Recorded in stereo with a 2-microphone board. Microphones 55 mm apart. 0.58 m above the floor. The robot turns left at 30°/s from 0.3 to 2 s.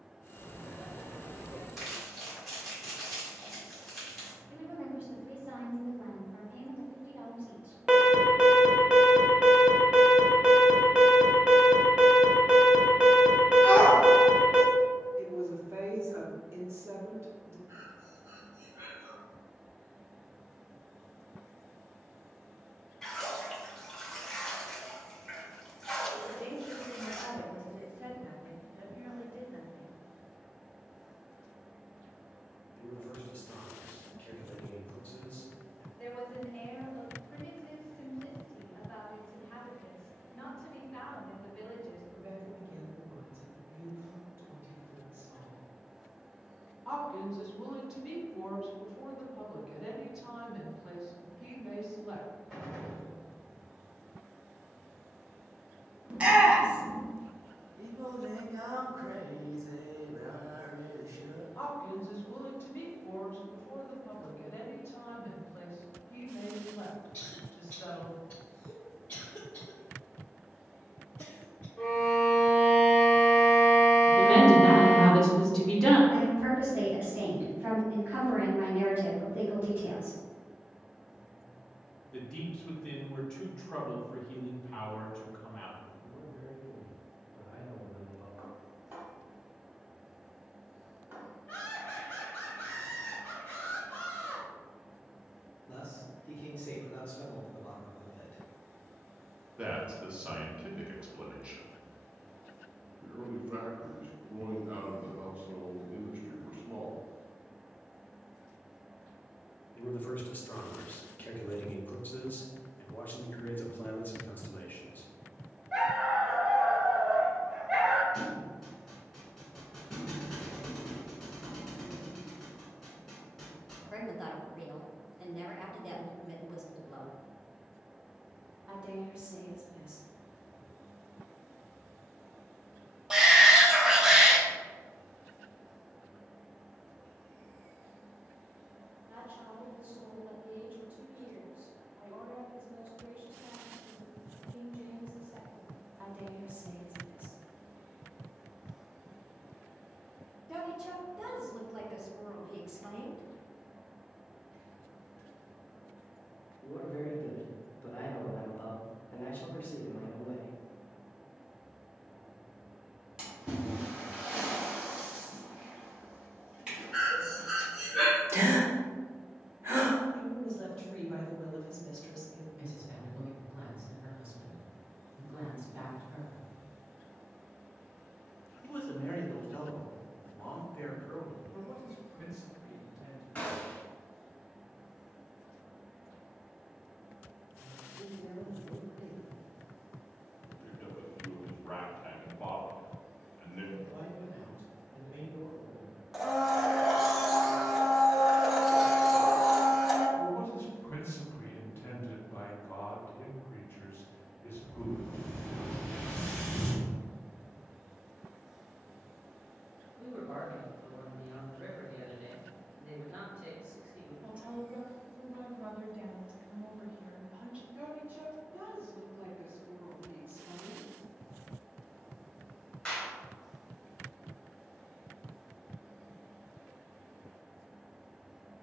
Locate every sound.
0.3 s laughter: 10° left (ahead or behind), 1.2 m; by 1.7 s 20° left (ahead or behind), 1.2 m
1.8 s crumpling: 5° right (ahead or behind), 1.5 m; by 4.4 s centre (ahead or behind), 1.5 m
4.5 s a woman speaking: 30° right (ahead or behind), 1.6 m
7.9 s an alarm: 15° right (ahead or behind), 0.6 m
13.6 s a shout: 30° left (ahead or behind), 0.9 m
15.2 s a woman speaking: 50° right (ahead or behind), 1.0 m
17.7 s breathing: 55° right (ahead or behind), 1.2 m
23.0 s a splash: 10° left (ahead or behind), 0.6 m
26.3 s a woman speaking: 30° right (ahead or behind), 1.1 m
32.8 s a man speaking: 25° left (ahead or behind), 0.9 m
36.0 s a woman speaking: 15° left (ahead or behind), 1.4 m
42.1 s a woman speaking: 40° right (ahead or behind), 1.4 m
46.9 s a woman speaking: 10° right (ahead or behind), 1.3 m
52.5 s a gunshot: 5° left (ahead or behind), 1.7 m
56.1 s a shout: 20° right (ahead or behind), 0.7 m
57.8 s singing: 70° right (ahead or behind), 0.6 m
61.5 s a woman speaking: 45° left (ahead or behind), 0.9 m
67.1 s a cough: 25° left (ahead or behind), 0.8 m
71.8 s a violin: 5° left (ahead or behind), 1.4 m
74.1 s a woman speaking: 10° left (ahead or behind), 1.1 m
76.1 s a woman speaking: 35° right (ahead or behind), 1.8 m
82.1 s a man speaking: 15° left (ahead or behind), 1.0 m
86.0 s a man speaking: 5° right (ahead or behind), 1.7 m
88.4 s dishes clattering: 35° right (ahead or behind), 1.3 m
91.5 s laughter: 25° left (ahead or behind), 1.3 m
95.7 s a man speaking: 25° left (ahead or behind), 0.8 m
99.6 s a man speaking: 20° right (ahead or behind), 0.8 m
103.0 s a man speaking: 30° right (ahead or behind), 0.8 m
109.8 s a man speaking: 30° left (ahead or behind), 0.6 m
115.7 s a dog barking: 15° right (ahead or behind), 0.6 m
118.1 s a thud: 5° left (ahead or behind), 1.5 m
123.9 s a woman speaking: 10° right (ahead or behind), 1.0 m
128.7 s a woman speaking: 20° right (ahead or behind), 1.2 m
133.1 s a shout: 10° right (ahead or behind), 0.6 m
139.1 s a woman speaking: 30° right (ahead or behind), 1.0 m
146.0 s a woman speaking: 30° right (ahead or behind), 0.9 m
150.5 s a woman speaking: 10° right (ahead or behind), 0.6 m
156.6 s a man speaking: 30° left (ahead or behind), 0.8 m
163.2 s a splash: 15° right (ahead or behind), 1.9 m
166.9 s breathing: centre (ahead or behind), 1.6 m
168.3 s a gasp: 50° right (ahead or behind), 1.0 m
170.1 s a woman speaking: 10° left (ahead or behind), 2.0 m
172.6 s a woman speaking: 25° right (ahead or behind), 1.8 m
178.6 s a man speaking: 30° left (ahead or behind), 0.8 m
181.5 s a man speaking: 5° right (ahead or behind), 1.3 m
183.3 s a gunshot: 30° left (ahead or behind), 0.7 m
187.6 s a man speaking: 35° right (ahead or behind), 1.8 m
190.5 s a man speaking: 30° left (ahead or behind), 1.3 m
193.7 s a man speaking: 40° right (ahead or behind), 1.5 m
196.1 s a blender: 5° right (ahead or behind), 0.6 m
200.2 s a man speaking: 45° left (ahead or behind), 1.0 m
204.5 s an explosion: 15° left (ahead or behind), 1.6 m
210.0 s a man speaking: 25° right (ahead or behind), 1.2 m
214.2 s a woman speaking: 20° right (ahead or behind), 0.9 m
217.7 s a woman speaking: 40° right (ahead or behind), 1.8 m
222.8 s a clap: 15° left (ahead or behind), 1.6 m